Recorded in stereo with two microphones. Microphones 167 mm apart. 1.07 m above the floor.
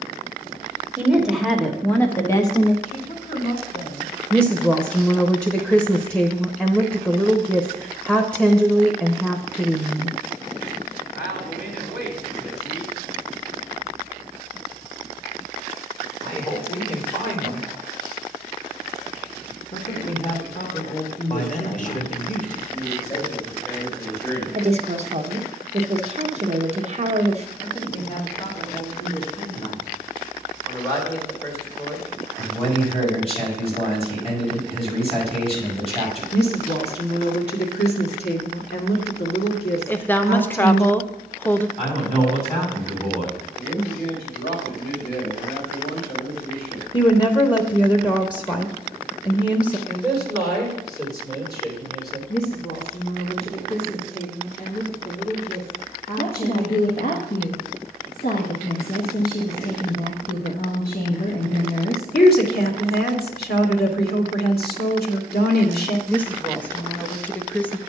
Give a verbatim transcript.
He meant to have it one of the best in the. She took her book away. Missus Ralston went over to the Christmas table and looked at the little gifts half tenderly and half pityingly. I'll go in and wait, said she. I hope we can find them. I think we have probably by then I should have been used. A discourse followed, which was calculated to power the. I think we have probably on arriving at the first floor. And when he heard her chant these lines, he ended his recitation of the chapter. Missus Ralston went over to the Christmas table and looked at the little gifts. If thou must travel, hold it. I don't know what's happened to the boy. The wind began to drop at midday, and after lunch I went to the ship. He would never let the other dogs fight, and he himself. This night, said Smith, shaking his head. Missus Ralston went over to the Christmas table and looked at the little gifts. What should I do without you? Sighed the princess when she was taken back to her own chamber and her nurse. Here's a Captain Nance, shouted a pre-Oprahance soldier, donning a shame. Missus Ralston went over to the Christmas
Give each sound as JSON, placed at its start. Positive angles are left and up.
{"t": 1.0, "sound": "a woman speaking", "side_deg": -5, "distance_m": 2.0}
{"t": 2.8, "sound": "a woman speaking", "side_deg": 50, "distance_m": 3.5}
{"t": 4.3, "sound": "a woman speaking", "side_deg": 5, "distance_m": 0.7}
{"t": 11.1, "sound": "a man speaking", "side_deg": 80, "distance_m": 3.5}
{"t": 16.2, "sound": "a man speaking", "side_deg": 40, "distance_m": 3.5}
{"t": 19.7, "sound": "a man speaking", "side_deg": 55, "distance_m": 1.4}
{"t": 21.3, "sound": "a man speaking", "side_deg": 50, "distance_m": 1.7}
{"t": 22.7, "sound": "a man speaking", "side_deg": 20, "distance_m": 4.5}
{"t": 24.6, "sound": "a woman speaking", "side_deg": -40, "distance_m": 1.0}
{"t": 27.6, "sound": "a man speaking", "side_deg": 30, "distance_m": 3.0}
{"t": 30.6, "sound": "a man speaking", "side_deg": 15, "distance_m": 3.0}
{"t": 32.4, "sound": "a man speaking", "side_deg": 35, "distance_m": 5.0}
{"t": 36.3, "sound": "a woman speaking", "side_deg": 85, "distance_m": 1.8}
{"t": 39.9, "sound": "a woman speaking", "side_deg": 10, "distance_m": 0.6}
{"t": 41.8, "sound": "a man speaking", "side_deg": 35, "distance_m": 5.0}
{"t": 43.5, "sound": "a man speaking", "side_deg": 75, "distance_m": 3.0}
{"t": 46.9, "sound": "a woman speaking", "side_deg": 25, "distance_m": 0.8}
{"t": 49.9, "sound": "a man speaking", "side_deg": 25, "distance_m": 3.5}
{"t": 52.3, "sound": "a woman speaking", "side_deg": 70, "distance_m": 2.0}
{"t": 56.2, "sound": "a woman speaking", "side_deg": 65, "distance_m": 1.2}
{"t": 62.1, "sound": "a woman speaking", "side_deg": 65, "distance_m": 1.8}
{"t": 66.1, "sound": "a woman speaking", "side_deg": 10, "distance_m": 0.8}